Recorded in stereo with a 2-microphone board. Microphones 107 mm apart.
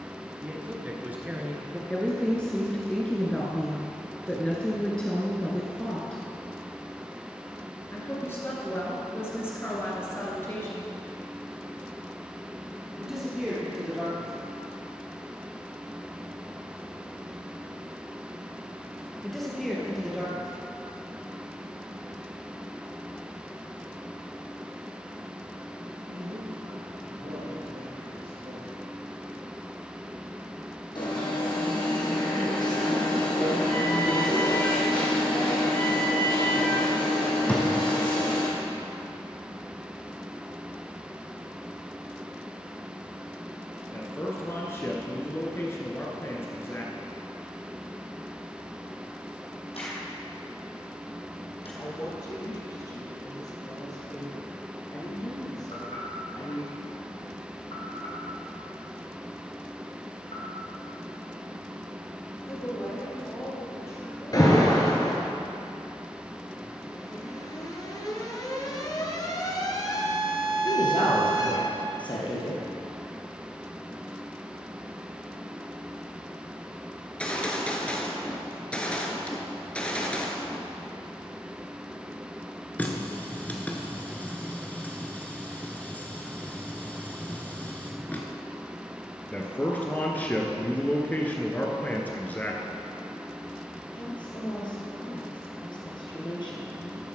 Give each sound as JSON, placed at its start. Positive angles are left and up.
{"t": 0.4, "sound": "a man speaking", "side_deg": -15, "distance_m": 1.1}
{"t": 1.9, "sound": "a woman speaking", "side_deg": 10, "distance_m": 1.2}
{"t": 7.9, "sound": "a woman speaking", "side_deg": 20, "distance_m": 1.6}
{"t": 13.0, "sound": "a man speaking", "side_deg": -5, "distance_m": 2.5}
{"t": 19.2, "sound": "a man speaking", "side_deg": 0, "distance_m": 2.0}
{"t": 26.1, "sound": "a man speaking", "side_deg": -60, "distance_m": 3.5}
{"t": 30.9, "sound": "an alarm", "side_deg": 45, "distance_m": 3.0}
{"t": 37.5, "sound": "a thud", "side_deg": 15, "distance_m": 2.0}
{"t": 43.9, "sound": "a man speaking", "side_deg": 25, "distance_m": 1.1}
{"t": 49.8, "sound": "a crack", "side_deg": 65, "distance_m": 2.0}
{"t": 51.8, "sound": "a woman speaking", "side_deg": 35, "distance_m": 3.0}
{"t": 55.7, "sound": "knocking", "side_deg": 70, "distance_m": 4.0}
{"t": 62.5, "sound": "a woman speaking", "side_deg": 30, "distance_m": 2.5}
{"t": 64.3, "sound": "an alarm", "side_deg": 35, "distance_m": 1.4}
{"t": 70.7, "sound": "a woman speaking", "side_deg": 50, "distance_m": 2.0}
{"t": 77.0, "sound": "a gunshot", "side_deg": 10, "distance_m": 1.1}
{"t": 82.8, "sound": "a running tap", "side_deg": 15, "distance_m": 1.0}
{"t": 89.3, "sound": "a man speaking", "side_deg": 15, "distance_m": 1.2}
{"t": 93.9, "sound": "a woman speaking", "side_deg": 45, "distance_m": 2.5}